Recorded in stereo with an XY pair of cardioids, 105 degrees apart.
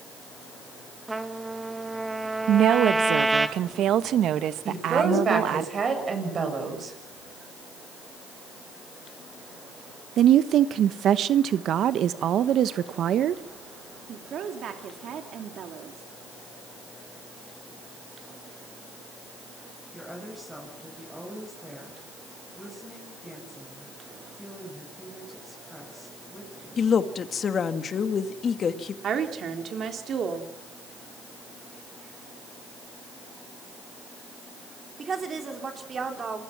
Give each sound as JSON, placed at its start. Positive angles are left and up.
{"t": 1.1, "sound": "a trumpet", "azimuth_deg": -15, "distance_m": 1.8}
{"t": 2.5, "sound": "a woman speaking", "azimuth_deg": -65, "distance_m": 1.3}
{"t": 4.7, "sound": "a woman speaking", "azimuth_deg": -40, "distance_m": 7.5}
{"t": 10.2, "sound": "a woman speaking", "azimuth_deg": -65, "distance_m": 1.0}
{"t": 14.1, "sound": "a woman speaking", "azimuth_deg": -65, "distance_m": 2.5}
{"t": 19.9, "sound": "a woman speaking", "azimuth_deg": -5, "distance_m": 8.0}
{"t": 26.8, "sound": "a woman speaking", "azimuth_deg": 45, "distance_m": 1.8}
{"t": 29.0, "sound": "a woman speaking", "azimuth_deg": -55, "distance_m": 3.5}
{"t": 35.0, "sound": "a woman speaking", "azimuth_deg": -40, "distance_m": 5.0}